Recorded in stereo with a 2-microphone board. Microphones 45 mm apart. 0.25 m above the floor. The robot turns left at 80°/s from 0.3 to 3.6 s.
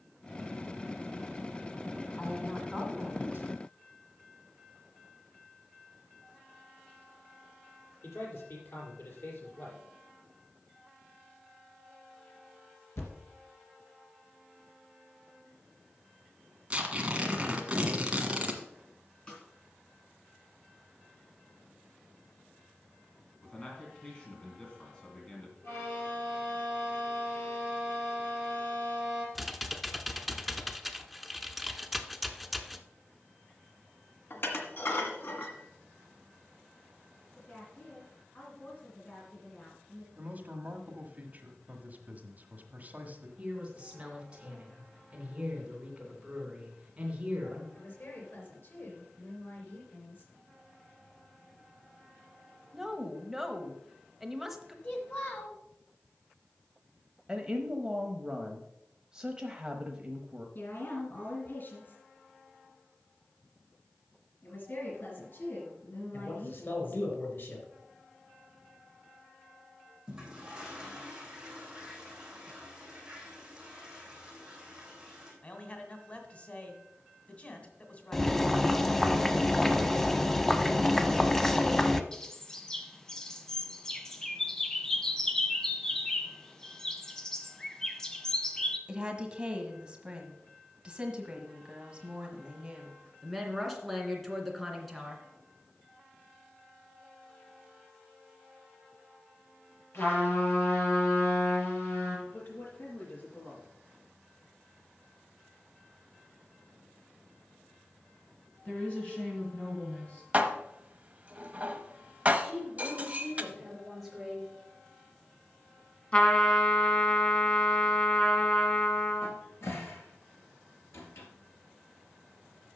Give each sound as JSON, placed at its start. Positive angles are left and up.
{"t": 2.2, "sound": "a woman speaking", "azimuth_deg": 50, "distance_m": 3.0}
{"t": 8.0, "sound": "a man speaking", "side_deg": 75, "distance_m": 5.5}
{"t": 13.0, "sound": "a thud", "side_deg": 75, "distance_m": 2.0}
{"t": 16.7, "sound": "tearing paper", "side_deg": -25, "distance_m": 1.5}
{"t": 19.3, "sound": "a snare drum", "side_deg": 25, "distance_m": 3.0}
{"t": 23.4, "sound": "a man speaking", "side_deg": 25, "distance_m": 3.0}
{"t": 25.6, "sound": "a violin", "side_deg": 60, "distance_m": 6.5}
{"t": 29.4, "sound": "typing on a keyboard", "side_deg": 0, "distance_m": 0.7}
{"t": 34.3, "sound": "dishes clattering", "side_deg": 60, "distance_m": 1.7}
{"t": 37.4, "sound": "a woman speaking", "side_deg": 35, "distance_m": 2.0}
{"t": 40.1, "sound": "a man speaking", "side_deg": -35, "distance_m": 1.4}
{"t": 43.4, "sound": "a man speaking", "side_deg": -20, "distance_m": 3.0}
{"t": 47.7, "sound": "a woman speaking", "side_deg": 60, "distance_m": 3.5}
{"t": 52.7, "sound": "a woman speaking", "side_deg": -5, "distance_m": 1.1}
{"t": 54.8, "sound": "a child speaking", "side_deg": 45, "distance_m": 1.1}
{"t": 57.3, "sound": "a woman speaking", "side_deg": -15, "distance_m": 1.0}
{"t": 60.5, "sound": "a woman speaking", "side_deg": 50, "distance_m": 3.5}
{"t": 64.4, "sound": "a woman speaking", "side_deg": 55, "distance_m": 4.0}
{"t": 66.1, "sound": "a man speaking", "side_deg": 60, "distance_m": 4.0}
{"t": 70.1, "sound": "a toilet flushing", "side_deg": -15, "distance_m": 3.5}
{"t": 75.4, "sound": "a man speaking", "side_deg": 35, "distance_m": 1.9}
{"t": 78.1, "sound": "boiling", "side_deg": 10, "distance_m": 0.7}
{"t": 82.1, "sound": "a bird", "side_deg": 15, "distance_m": 1.0}
{"t": 88.9, "sound": "a woman speaking", "side_deg": -20, "distance_m": 1.5}
{"t": 93.2, "sound": "a woman speaking", "side_deg": 0, "distance_m": 2.5}
{"t": 99.9, "sound": "a trumpet", "side_deg": 65, "distance_m": 5.5}
{"t": 102.3, "sound": "a man speaking", "side_deg": 70, "distance_m": 6.0}
{"t": 108.7, "sound": "a woman speaking", "side_deg": 30, "distance_m": 2.5}
{"t": 110.3, "sound": "dishes clattering", "side_deg": -30, "distance_m": 0.9}
{"t": 112.4, "sound": "a woman speaking", "side_deg": 0, "distance_m": 4.5}
{"t": 116.1, "sound": "a trumpet", "side_deg": 25, "distance_m": 1.5}
{"t": 119.2, "sound": "a cupboard door", "side_deg": 75, "distance_m": 1.9}